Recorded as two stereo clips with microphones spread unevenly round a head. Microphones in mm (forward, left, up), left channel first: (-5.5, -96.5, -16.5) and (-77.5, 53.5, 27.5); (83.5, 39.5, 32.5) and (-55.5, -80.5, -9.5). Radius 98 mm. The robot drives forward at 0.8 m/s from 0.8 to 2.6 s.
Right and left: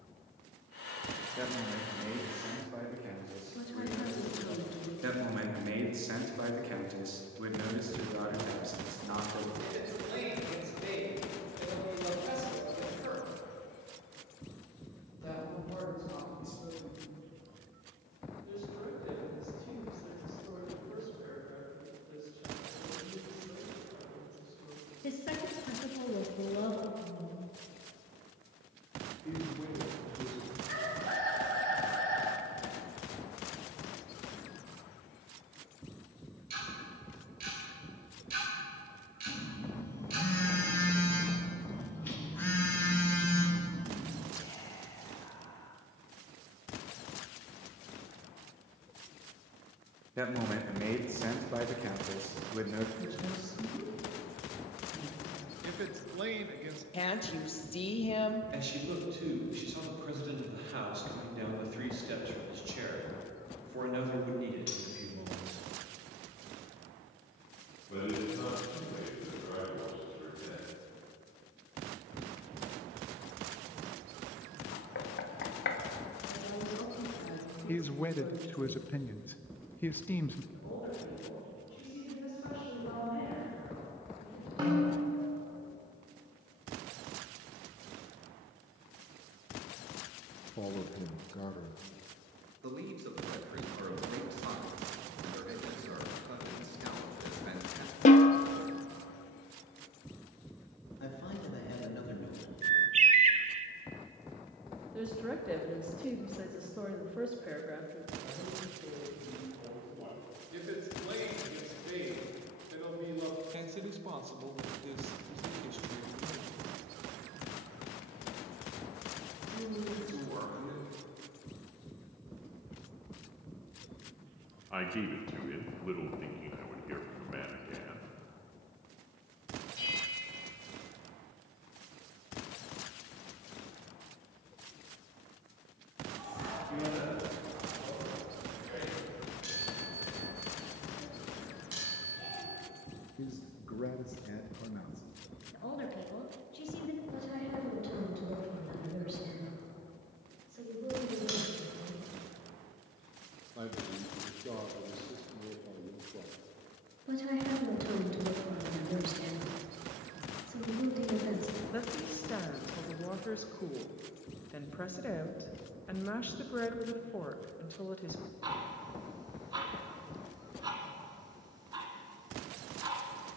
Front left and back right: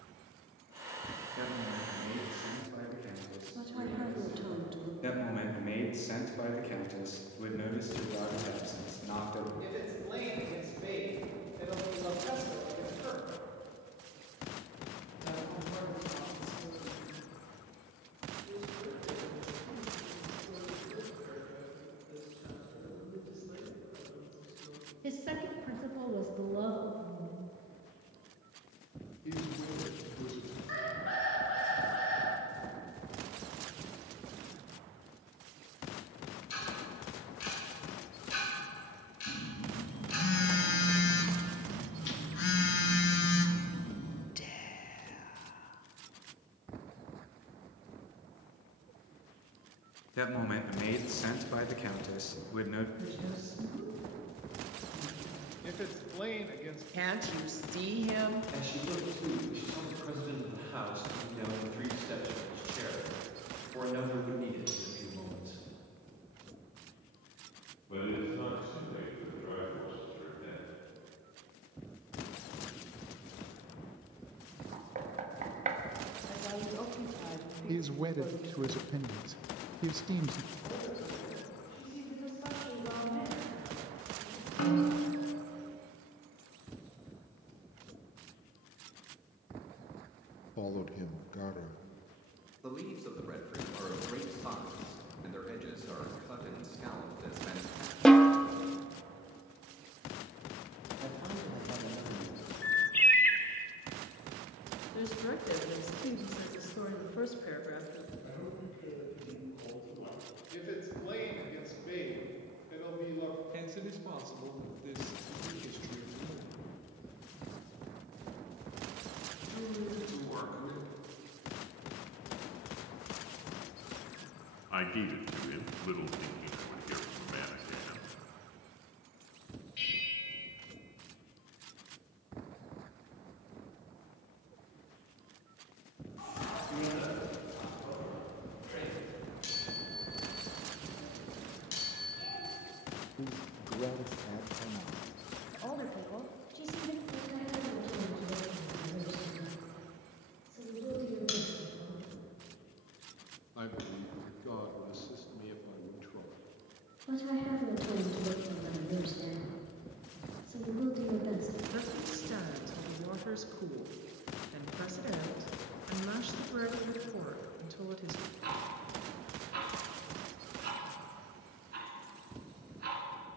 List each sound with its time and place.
1.4 s a man speaking: 160° right, 1.4 m; by 4.5 s 165° right, 2.5 m
3.5 s a woman speaking: 75° right, 2.5 m
5.0 s a man speaking: 100° left, 2 m
9.6 s a woman speaking: 145° left, 5 m
15.1 s a woman speaking: 10° left, 5.5 m
18.4 s a woman speaking: straight behind, 7 m
25.0 s a woman speaking: 95° right, 1.3 m
29.2 s a man speaking: 20° left, 2.5 m
30.7 s a scream: 65° left, 3 m
36.5 s ticking: 65° left, 4.5 m
39.3 s a phone buzzing: 20° left, 1.3 m
44.4 s whispering: 10° right, 0.9 m
50.2 s a man speaking: 35° left, 1.2 m
53.0 s a woman speaking: straight behind, 5 m
55.6 s a woman speaking: 125° left, 1.1 m
56.9 s a woman speaking: 120° right, 1.3 m
58.5 s a man speaking: 140° left, 3.5 m
64.7 s cutlery clinking: 70° right, 3 m
67.9 s a man speaking: straight ahead, 7 m
74.7 s knocking: 85° right, 1.5 m
76.3 s a woman speaking: 40° right, 2 m
77.7 s a man speaking: 115° right, 0.6 m
80.5 s a woman speaking: 25° right, 4 m
84.6 s a snare drum: 45° left, 3 m
90.6 s a man speaking: 10° right, 0.7 m
92.6 s a man speaking: 135° left, 2 m
98.0 s a snare drum: 20° right, 0.7 m
101.0 s a man speaking: 75° right, 2.5 m
102.6 s a bird: 105° left, 0.6 m
104.9 s a woman speaking: 30° left, 1.5 m
108.2 s a man speaking: 30° left, 6 m
110.5 s a woman speaking: 90° left, 2.5 m
113.5 s a man speaking: 170° left, 1.8 m
119.5 s a man speaking: 60° left, 3 m
124.7 s a man speaking: 25° left, 0.9 m
129.8 s a bell: 5° left, 4 m
136.2 s a bicycle bell: 35° left, 6.5 m
143.2 s a man speaking: 20° right, 0.5 m
145.5 s a woman speaking: 35° right, 1.7 m
147.1 s a woman speaking: 160° left, 7 m
151.3 s a pop: 25° left, 2.5 m
153.6 s a man speaking: 45° left, 1.2 m
157.1 s a woman speaking: 150° left, 2.5 m
161.7 s a woman speaking: 140° right, 1.5 m
168.4 s ticking: 170° left, 2.5 m